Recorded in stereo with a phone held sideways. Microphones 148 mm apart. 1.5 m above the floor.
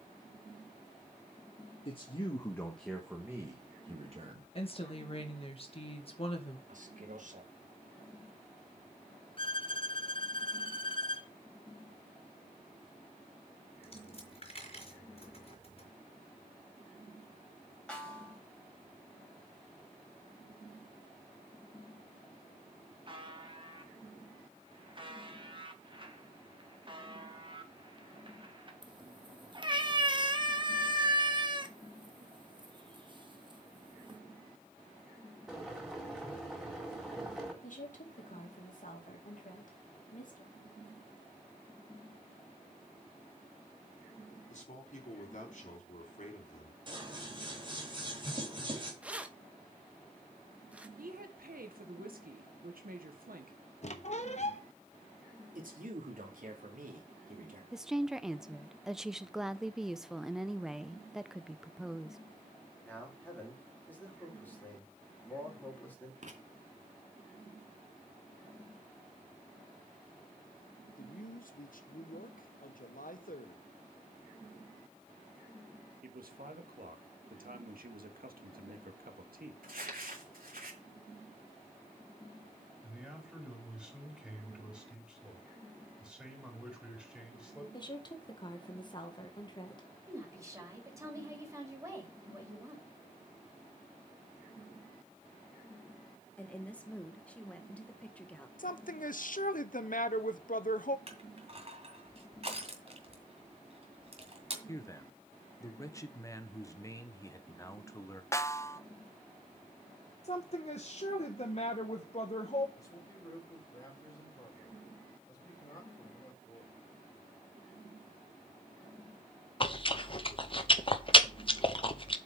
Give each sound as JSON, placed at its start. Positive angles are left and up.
{"t": 1.9, "sound": "a man speaking", "side_deg": 40, "distance_m": 1.7}
{"t": 4.5, "sound": "a woman speaking", "side_deg": 40, "distance_m": 2.0}
{"t": 6.7, "sound": "a man speaking", "side_deg": -60, "distance_m": 2.0}
{"t": 9.4, "sound": "a violin", "side_deg": 35, "distance_m": 1.2}
{"t": 13.8, "sound": "a dropped coin", "side_deg": 40, "distance_m": 4.0}
{"t": 17.9, "sound": "a snare drum", "side_deg": 5, "distance_m": 3.5}
{"t": 23.1, "sound": "a buzzer", "side_deg": -35, "distance_m": 1.5}
{"t": 28.8, "sound": "a cat meowing", "side_deg": -30, "distance_m": 1.1}
{"t": 35.5, "sound": "boiling", "side_deg": -5, "distance_m": 4.5}
{"t": 37.6, "sound": "a woman speaking", "side_deg": 60, "distance_m": 2.5}
{"t": 44.5, "sound": "a man speaking", "side_deg": 55, "distance_m": 4.0}
{"t": 46.9, "sound": "scissors", "side_deg": -35, "distance_m": 3.5}
{"t": 49.0, "sound": "keys jangling", "side_deg": -10, "distance_m": 0.9}
{"t": 51.0, "sound": "a woman speaking", "side_deg": -80, "distance_m": 1.4}
{"t": 53.8, "sound": "a squeak", "side_deg": 50, "distance_m": 1.0}
{"t": 55.5, "sound": "a man speaking", "side_deg": -65, "distance_m": 3.0}
{"t": 57.7, "sound": "a woman speaking", "side_deg": -5, "distance_m": 0.7}
{"t": 62.9, "sound": "a man speaking", "side_deg": 10, "distance_m": 3.5}
{"t": 66.2, "sound": "writing", "side_deg": -55, "distance_m": 2.0}
{"t": 71.0, "sound": "a man speaking", "side_deg": 65, "distance_m": 1.2}
{"t": 76.0, "sound": "a man speaking", "side_deg": -80, "distance_m": 1.7}
{"t": 79.6, "sound": "crumpling", "side_deg": -75, "distance_m": 3.0}
{"t": 82.8, "sound": "a man speaking", "side_deg": -5, "distance_m": 5.0}
{"t": 87.7, "sound": "a woman speaking", "side_deg": 30, "distance_m": 1.7}
{"t": 90.1, "sound": "a woman speaking", "side_deg": -20, "distance_m": 4.0}
{"t": 96.4, "sound": "a woman speaking", "side_deg": 10, "distance_m": 1.3}
{"t": 98.6, "sound": "a woman speaking", "side_deg": 65, "distance_m": 0.9}
{"t": 101.1, "sound": "crushing", "side_deg": -45, "distance_m": 2.0}
{"t": 104.7, "sound": "a man speaking", "side_deg": 20, "distance_m": 1.0}
{"t": 108.3, "sound": "a snare drum", "side_deg": 20, "distance_m": 0.6}
{"t": 110.2, "sound": "a woman speaking", "side_deg": 45, "distance_m": 1.0}
{"t": 112.8, "sound": "a man speaking", "side_deg": 25, "distance_m": 4.0}
{"t": 119.6, "sound": "chewing", "side_deg": 35, "distance_m": 0.8}